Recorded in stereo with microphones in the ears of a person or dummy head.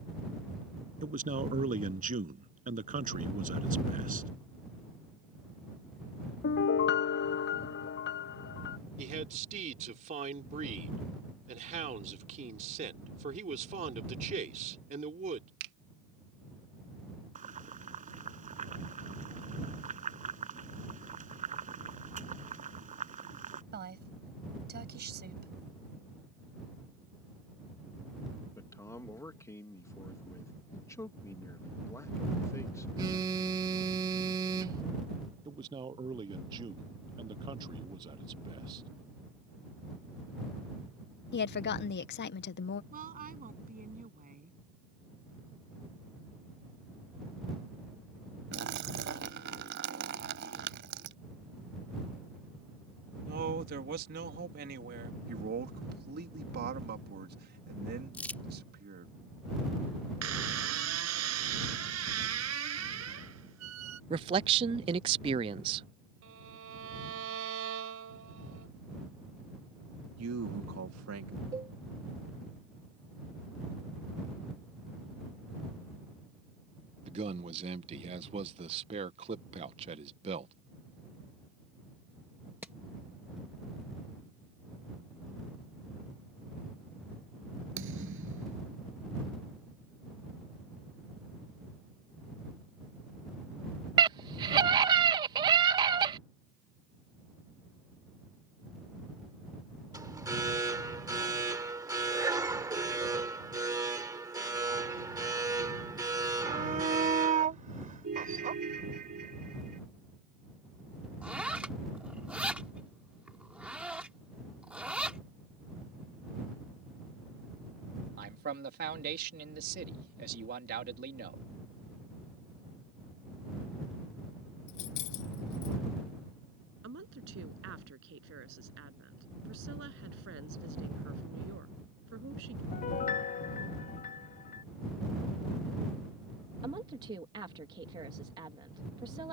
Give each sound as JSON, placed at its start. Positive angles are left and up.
{"t": 1.0, "sound": "a man speaking", "side_deg": -45}
{"t": 6.4, "sound": "a piano", "side_deg": 50}
{"t": 9.0, "sound": "a man speaking", "side_deg": -35}
{"t": 15.6, "sound": "a finger snap", "side_deg": -60}
{"t": 17.4, "sound": "boiling", "side_deg": -45}
{"t": 23.7, "sound": "a woman speaking", "side_deg": -60}
{"t": 28.6, "sound": "a man speaking", "side_deg": 10}
{"t": 33.0, "sound": "a phone buzzing", "side_deg": -20}
{"t": 35.5, "sound": "a man speaking", "side_deg": -20}
{"t": 41.3, "sound": "a woman speaking", "side_deg": 50}
{"t": 42.9, "sound": "a woman speaking", "side_deg": -50}
{"t": 48.5, "sound": "a splash", "side_deg": -65}
{"t": 53.3, "sound": "a man speaking", "side_deg": -50}
{"t": 55.3, "sound": "a man speaking", "side_deg": -60}
{"t": 58.1, "sound": "crumpling", "side_deg": 0}
{"t": 60.2, "sound": "a squeak", "side_deg": -75}
{"t": 64.1, "sound": "a man speaking", "side_deg": -20}
{"t": 66.2, "sound": "a violin", "side_deg": -70}
{"t": 70.2, "sound": "a man speaking", "side_deg": -85}
{"t": 71.5, "sound": "a cowbell", "side_deg": -20}
{"t": 77.0, "sound": "a man speaking", "side_deg": -30}
{"t": 82.6, "sound": "hammering", "side_deg": -15}
{"t": 87.8, "sound": "a thud", "side_deg": -75}
{"t": 94.0, "sound": "a scream", "side_deg": -20}
{"t": 99.9, "sound": "an alarm", "side_deg": -25}
{"t": 106.5, "sound": "a shout", "side_deg": -45}
{"t": 108.0, "sound": "a ringtone", "side_deg": -60}
{"t": 111.2, "sound": "a zipper", "side_deg": -10}
{"t": 118.2, "sound": "a man speaking", "side_deg": -50}
{"t": 124.7, "sound": "keys jangling", "side_deg": 60}
{"t": 126.8, "sound": "a woman speaking", "side_deg": -55}
{"t": 132.7, "sound": "a piano", "side_deg": 40}
{"t": 136.6, "sound": "a woman speaking", "side_deg": -20}